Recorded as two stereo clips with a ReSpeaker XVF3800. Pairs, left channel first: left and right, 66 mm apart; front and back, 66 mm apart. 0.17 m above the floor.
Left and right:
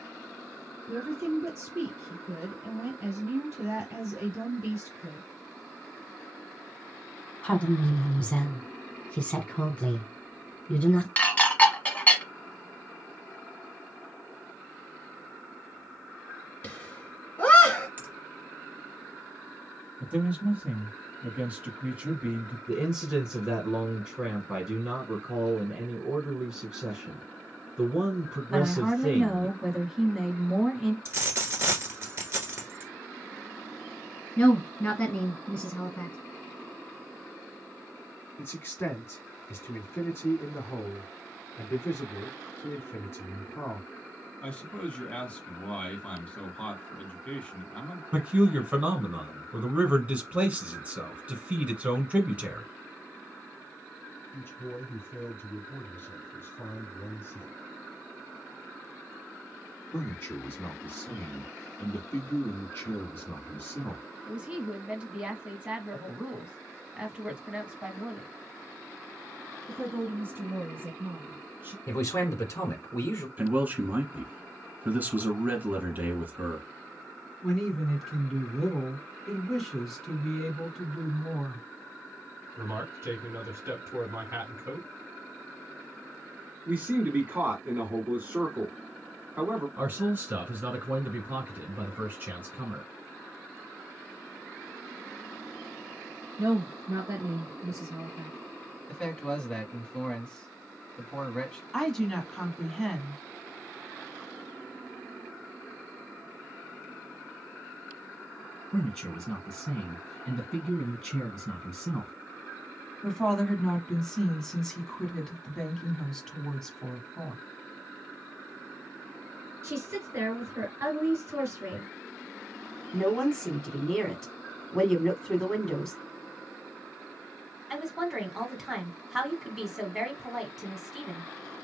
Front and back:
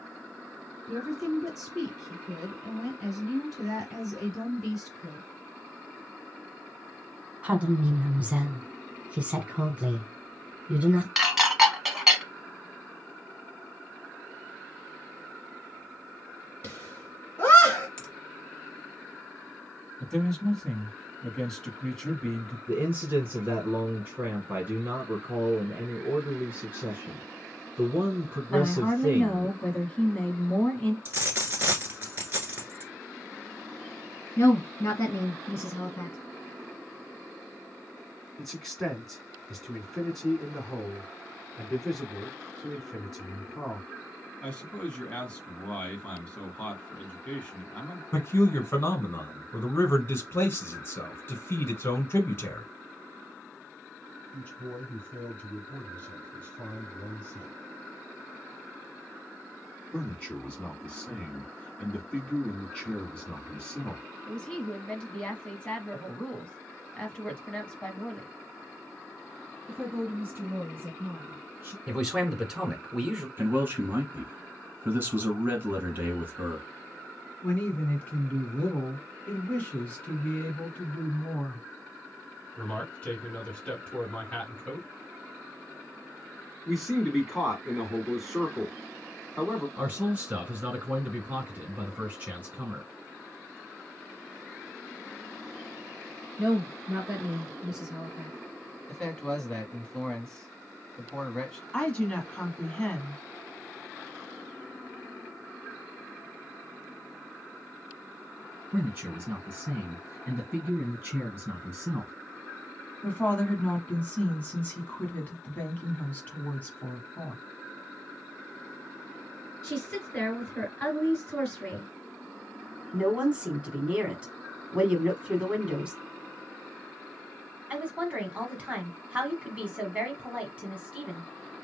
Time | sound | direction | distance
0.9 | a woman speaking | 100° right | 2 m
7.4 | a woman speaking | 140° left | 1.1 m
11.2 | dishes clattering | 105° left | 0.9 m
16.6 | laughter | 40° left | 1.8 m
18.0 | a finger snap | 70° right | 1.2 m
20.0 | a man speaking | 75° right | 1.1 m
22.7 | a man speaking | 155° right | 1.2 m
28.5 | a woman speaking | 20° right | 1.1 m
31.1 | a dropped coin | 125° right | 1.1 m
34.4 | a woman speaking | 25° left | 1.6 m
38.4 | a man speaking | 80° left | 1.7 m
44.4 | a man speaking | 45° left | 1.3 m
48.1 | a man speaking | 30° right | 1.3 m
54.3 | a man speaking | 60° left | 2 m
59.9 | a man speaking | 65° left | 1.4 m
64.3 | a woman speaking | 50° right | 1.0 m
69.7 | a woman speaking | 125° right | 1.9 m
71.9 | a man speaking | 100° left | 1.6 m
73.4 | a man speaking | 135° right | 1.4 m
77.4 | a man speaking | 10° left | 1.5 m
82.6 | a man speaking | 70° right | 1.9 m
86.7 | a man speaking | 95° right | 1.8 m
89.8 | a man speaking | 130° right | 2 m
96.4 | a woman speaking | 105° right | 1.5 m
98.9 | a man speaking | 50° left | 1.0 m
101.7 | a woman speaking | 15° left | 1.1 m
108.7 | a man speaking | 160° left | 1.7 m
113.0 | a woman speaking | 15° left | 1.1 m
119.6 | a woman speaking | 80° right | 2 m
122.9 | a woman speaking | 150° left | 1.1 m
127.7 | a woman speaking | 160° right | 1.2 m